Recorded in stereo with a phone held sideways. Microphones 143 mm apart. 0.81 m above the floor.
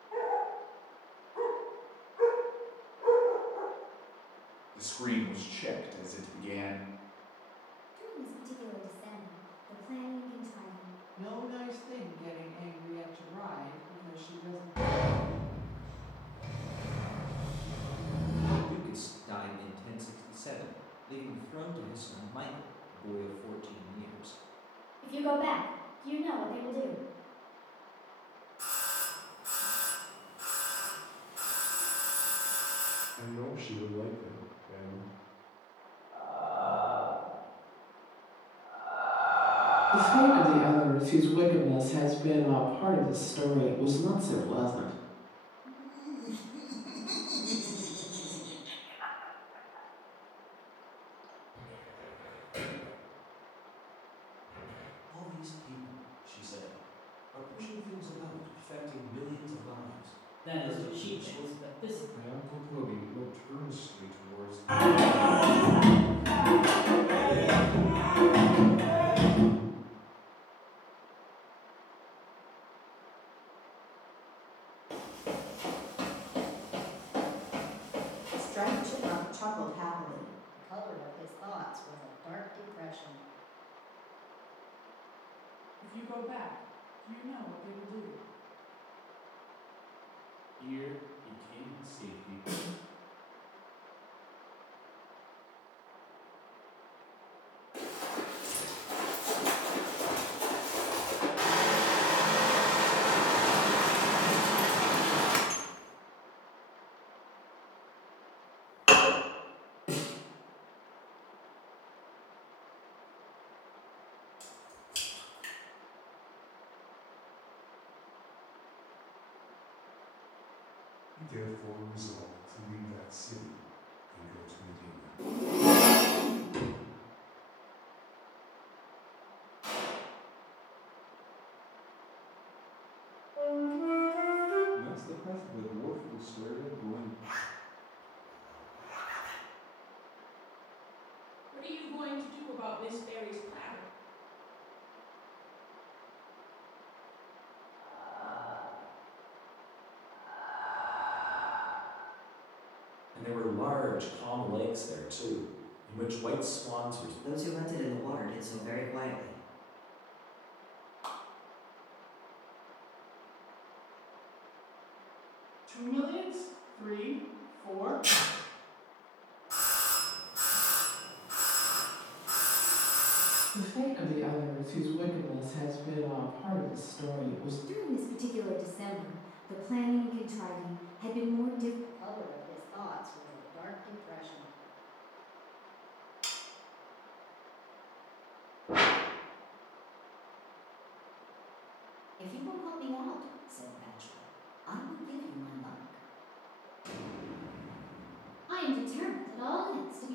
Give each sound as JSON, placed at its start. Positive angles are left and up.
{"t": 0.1, "sound": "a dog barking", "side_deg": 75, "distance_m": 1.2}
{"t": 4.8, "sound": "a man speaking", "side_deg": 40, "distance_m": 0.6}
{"t": 8.0, "sound": "a woman speaking", "side_deg": 25, "distance_m": 0.9}
{"t": 11.2, "sound": "a woman speaking", "side_deg": -5, "distance_m": 0.9}
{"t": 14.8, "sound": "a sliding door", "side_deg": 30, "distance_m": 0.9}
{"t": 18.7, "sound": "a man speaking", "side_deg": 35, "distance_m": 0.5}
{"t": 25.0, "sound": "a woman speaking", "side_deg": 60, "distance_m": 1.7}
{"t": 28.6, "sound": "a doorbell", "side_deg": -15, "distance_m": 0.9}
{"t": 33.2, "sound": "a man speaking", "side_deg": 20, "distance_m": 1.6}
{"t": 36.1, "sound": "breathing", "side_deg": 30, "distance_m": 1.6}
{"t": 39.9, "sound": "a woman speaking", "side_deg": 50, "distance_m": 1.2}
{"t": 45.6, "sound": "laughter", "side_deg": 10, "distance_m": 0.7}
{"t": 51.5, "sound": "a cupboard door", "side_deg": 25, "distance_m": 1.1}
{"t": 55.1, "sound": "a man speaking", "side_deg": 30, "distance_m": 1.6}
{"t": 60.5, "sound": "a man speaking", "side_deg": 50, "distance_m": 0.5}
{"t": 62.1, "sound": "a man speaking", "side_deg": 55, "distance_m": 1.7}
{"t": 64.7, "sound": "singing", "side_deg": 70, "distance_m": 1.3}
{"t": 74.9, "sound": "running footsteps", "side_deg": 0, "distance_m": 0.8}
{"t": 78.4, "sound": "a woman speaking", "side_deg": -20, "distance_m": 0.7}
{"t": 80.5, "sound": "a woman speaking", "side_deg": 0, "distance_m": 0.7}
{"t": 85.8, "sound": "a woman speaking", "side_deg": 35, "distance_m": 1.1}
{"t": 90.6, "sound": "a man speaking", "side_deg": 5, "distance_m": 1.1}
{"t": 92.5, "sound": "a snare drum", "side_deg": 55, "distance_m": 1.6}
{"t": 97.7, "sound": "running footsteps", "side_deg": 30, "distance_m": 1.9}
{"t": 101.4, "sound": "crushing", "side_deg": 10, "distance_m": 0.5}
{"t": 105.5, "sound": "dishes clattering", "side_deg": 45, "distance_m": 0.7}
{"t": 109.9, "sound": "a snare drum", "side_deg": 60, "distance_m": 0.6}
{"t": 114.4, "sound": "a crack", "side_deg": 65, "distance_m": 1.5}
{"t": 121.2, "sound": "a man speaking", "side_deg": 30, "distance_m": 1.8}
{"t": 125.2, "sound": "a zipper", "side_deg": 30, "distance_m": 1.8}
{"t": 126.5, "sound": "a door slam", "side_deg": 5, "distance_m": 1.0}
{"t": 129.6, "sound": "a gunshot", "side_deg": 25, "distance_m": 1.7}
{"t": 133.4, "sound": "a flute", "side_deg": 65, "distance_m": 0.8}
{"t": 134.7, "sound": "a man speaking", "side_deg": -25, "distance_m": 1.0}
{"t": 137.2, "sound": "a zipper", "side_deg": 30, "distance_m": 1.7}
{"t": 141.5, "sound": "a woman speaking", "side_deg": 30, "distance_m": 1.2}
{"t": 147.8, "sound": "breathing", "side_deg": 70, "distance_m": 1.4}
{"t": 153.2, "sound": "a man speaking", "side_deg": -15, "distance_m": 0.7}
{"t": 157.2, "sound": "a man speaking", "side_deg": 25, "distance_m": 1.1}
{"t": 161.0, "sound": "a clap", "side_deg": 20, "distance_m": 1.3}
{"t": 165.7, "sound": "a woman speaking", "side_deg": 55, "distance_m": 1.4}
{"t": 168.0, "sound": "tearing paper", "side_deg": -65, "distance_m": 0.5}
{"t": 169.5, "sound": "a doorbell", "side_deg": 20, "distance_m": 0.8}
{"t": 173.5, "sound": "a woman speaking", "side_deg": 30, "distance_m": 1.3}
{"t": 177.7, "sound": "a woman speaking", "side_deg": 10, "distance_m": 0.8}
{"t": 181.8, "sound": "a woman speaking", "side_deg": 45, "distance_m": 0.8}
{"t": 186.2, "sound": "sawing", "side_deg": 10, "distance_m": 0.7}
{"t": 188.7, "sound": "a whoosh", "side_deg": -5, "distance_m": 0.6}
{"t": 192.2, "sound": "a woman speaking", "side_deg": 40, "distance_m": 0.7}
{"t": 196.8, "sound": "an explosion", "side_deg": 75, "distance_m": 0.6}
{"t": 198.5, "sound": "a woman speaking", "side_deg": 45, "distance_m": 1.0}